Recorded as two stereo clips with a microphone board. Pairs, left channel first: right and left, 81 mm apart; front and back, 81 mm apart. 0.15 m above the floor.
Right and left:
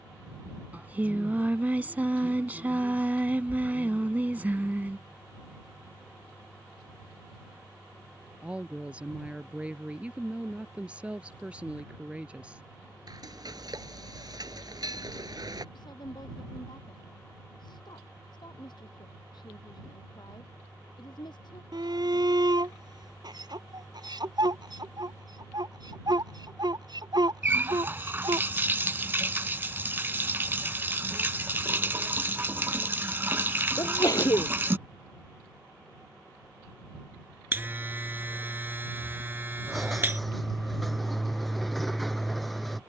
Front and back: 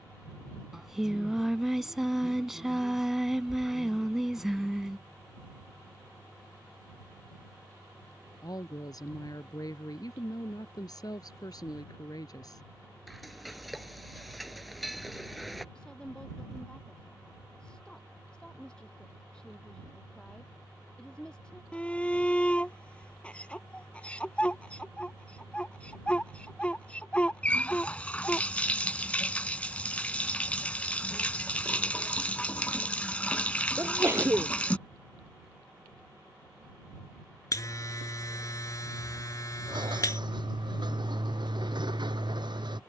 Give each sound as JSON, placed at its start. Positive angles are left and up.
{"t": 0.7, "sound": "singing", "azimuth_deg": 100}
{"t": 8.4, "sound": "a woman speaking", "azimuth_deg": 20}
{"t": 13.1, "sound": "frying", "azimuth_deg": 90}
{"t": 15.8, "sound": "a woman speaking", "azimuth_deg": -80}
{"t": 21.7, "sound": "a shout", "azimuth_deg": 75}
{"t": 27.4, "sound": "a running tap", "azimuth_deg": 55}
{"t": 33.8, "sound": "a sneeze", "azimuth_deg": -125}
{"t": 37.5, "sound": "a buzzer", "azimuth_deg": 30}
{"t": 39.7, "sound": "a squeak", "azimuth_deg": 180}